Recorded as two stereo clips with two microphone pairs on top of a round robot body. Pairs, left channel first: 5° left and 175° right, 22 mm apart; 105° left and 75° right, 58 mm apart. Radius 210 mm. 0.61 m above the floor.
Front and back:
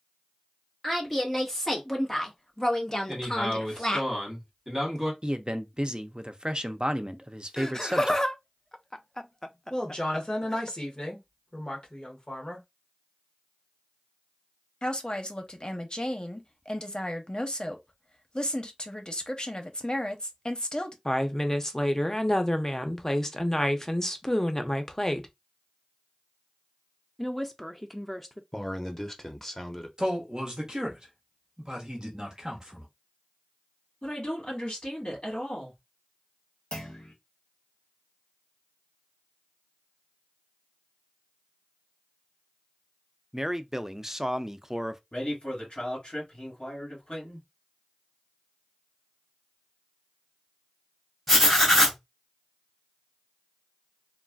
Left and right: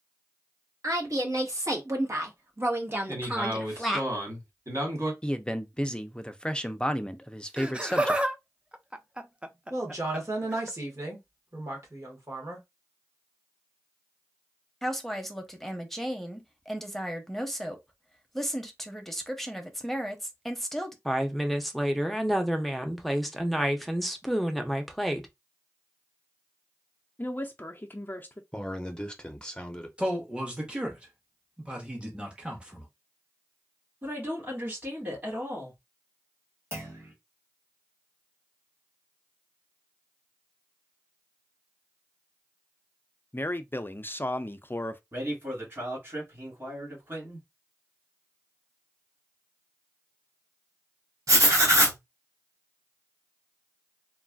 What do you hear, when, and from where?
0.8 s a woman speaking: 80° right, 1.8 m; by 4.1 s 20° left, 1.0 m
3.1 s a man speaking: 105° right, 1.5 m
5.2 s a man speaking: 175° left, 0.6 m
7.6 s laughter: 20° right, 0.7 m
9.7 s a woman speaking: 45° right, 1.5 m
14.8 s a woman speaking: 25° left, 0.8 m
21.1 s a woman speaking: 20° left, 0.8 m
27.2 s a woman speaking: 80° left, 0.6 m
28.5 s a man speaking: 50° left, 0.9 m
30.0 s a man speaking: 135° right, 1.3 m
34.0 s a woman speaking: 35° right, 2 m
36.7 s a clunk: 30° right, 1.5 m
43.3 s a man speaking: 115° left, 0.5 m
45.1 s a man speaking: 30° right, 2.5 m
51.3 s writing: 95° right, 1.5 m